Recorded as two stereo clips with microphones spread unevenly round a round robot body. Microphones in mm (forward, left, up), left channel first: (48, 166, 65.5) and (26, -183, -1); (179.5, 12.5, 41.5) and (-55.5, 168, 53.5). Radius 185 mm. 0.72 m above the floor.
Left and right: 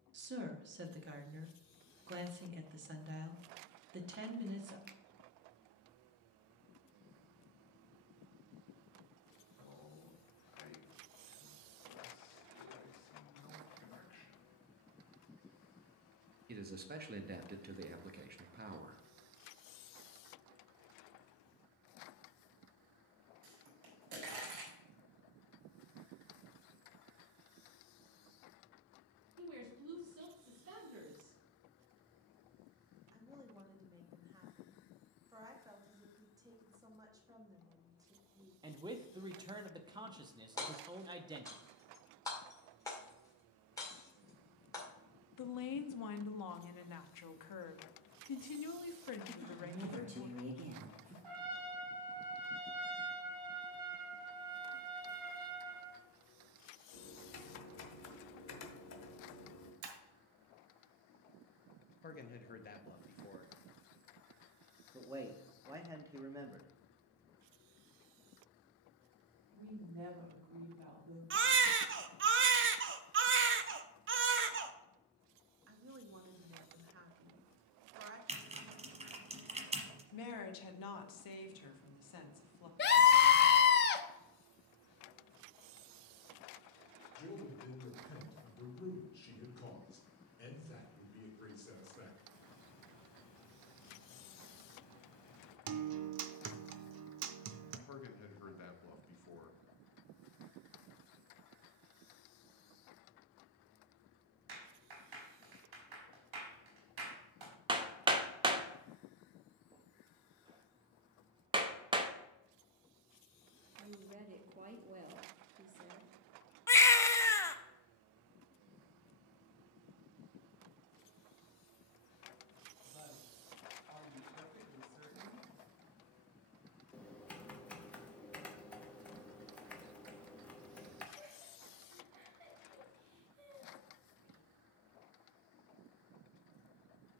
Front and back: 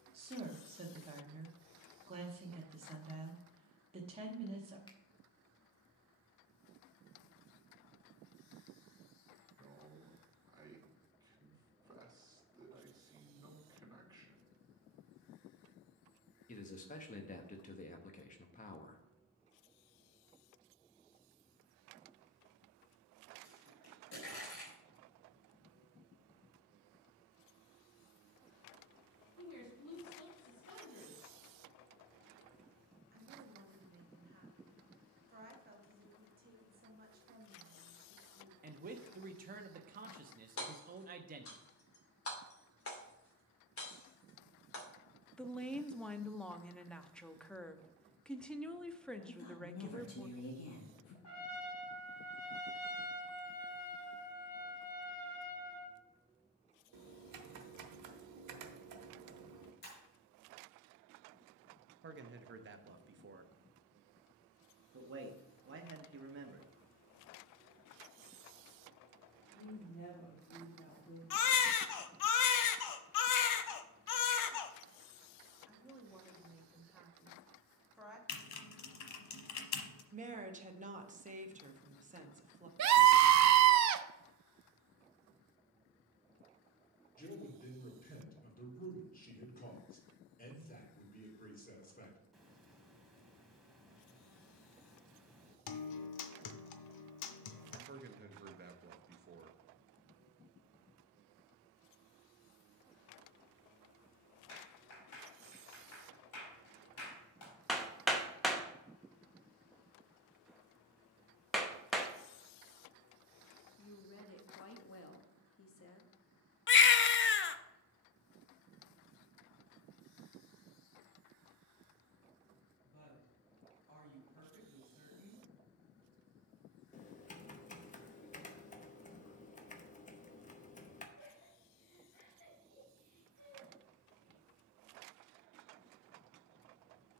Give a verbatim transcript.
"Sir," said the gardener, glancing at the sundial, "the ten minutes are..." Oh, I, I see no connection. It is especially adapted to the application of power. And with the return of the consciousness of his own identity. The lanes wind along in a natural curve, continually fringed with irregular points. Hargan had heard that one before. But wait, why hadn't he remembered? You never read out the... I really wanted to make them happy. Right? Marriage had not saved her from the sense of fluff. Julie did repent of the ruin she had caused, and that would be a great satisfaction. Hargan had heard that one before. You read it quite well, he said. But are you perfectly certain?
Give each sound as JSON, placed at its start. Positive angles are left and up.
{"t": 0.1, "sound": "a woman speaking", "azimuth_deg": -145, "distance_m": 0.8}
{"t": 4.9, "sound": "a finger snap", "azimuth_deg": -95, "distance_m": 0.5}
{"t": 9.6, "sound": "a man speaking", "azimuth_deg": 70, "distance_m": 3.0}
{"t": 16.5, "sound": "a man speaking", "azimuth_deg": -75, "distance_m": 0.8}
{"t": 23.4, "sound": "a pop", "azimuth_deg": -90, "distance_m": 4.0}
{"t": 29.4, "sound": "a woman speaking", "azimuth_deg": -60, "distance_m": 2.0}
{"t": 33.1, "sound": "a woman speaking", "azimuth_deg": -160, "distance_m": 1.3}
{"t": 38.6, "sound": "a man speaking", "azimuth_deg": -160, "distance_m": 0.7}
{"t": 40.6, "sound": "hammering", "azimuth_deg": 5, "distance_m": 2.0}
{"t": 45.4, "sound": "a woman speaking", "azimuth_deg": 50, "distance_m": 0.9}
{"t": 49.3, "sound": "a woman speaking", "azimuth_deg": -35, "distance_m": 1.2}
{"t": 51.2, "sound": "a trumpet", "azimuth_deg": -80, "distance_m": 4.5}
{"t": 56.9, "sound": "typing on a keyboard", "azimuth_deg": 135, "distance_m": 1.1}
{"t": 59.8, "sound": "breaking glass", "azimuth_deg": -100, "distance_m": 1.4}
{"t": 62.0, "sound": "a man speaking", "azimuth_deg": 150, "distance_m": 0.8}
{"t": 64.9, "sound": "a man speaking", "azimuth_deg": -170, "distance_m": 0.8}
{"t": 69.5, "sound": "a woman speaking", "azimuth_deg": -90, "distance_m": 1.6}
{"t": 71.3, "sound": "a baby crying", "azimuth_deg": -40, "distance_m": 0.7}
{"t": 75.7, "sound": "a woman speaking", "azimuth_deg": -125, "distance_m": 1.0}
{"t": 78.3, "sound": "typing on a keyboard", "azimuth_deg": -15, "distance_m": 1.1}
{"t": 80.1, "sound": "a woman speaking", "azimuth_deg": 90, "distance_m": 1.3}
{"t": 82.8, "sound": "a scream", "azimuth_deg": 150, "distance_m": 0.7}
{"t": 87.2, "sound": "a man speaking", "azimuth_deg": 25, "distance_m": 3.0}
{"t": 92.3, "sound": "a hiss", "azimuth_deg": 55, "distance_m": 2.0}
{"t": 95.7, "sound": "a guitar", "azimuth_deg": -45, "distance_m": 0.6}
{"t": 97.9, "sound": "a man speaking", "azimuth_deg": 110, "distance_m": 1.1}
{"t": 104.5, "sound": "a clap", "azimuth_deg": -75, "distance_m": 4.0}
{"t": 107.7, "sound": "hammering", "azimuth_deg": -120, "distance_m": 0.8}
{"t": 113.8, "sound": "a woman speaking", "azimuth_deg": -40, "distance_m": 1.0}
{"t": 116.7, "sound": "a baby crying", "azimuth_deg": -5, "distance_m": 0.6}
{"t": 122.8, "sound": "a woman speaking", "azimuth_deg": -100, "distance_m": 4.0}
{"t": 126.9, "sound": "typing on a keyboard", "azimuth_deg": -15, "distance_m": 0.9}
{"t": 131.2, "sound": "laughter", "azimuth_deg": -90, "distance_m": 1.8}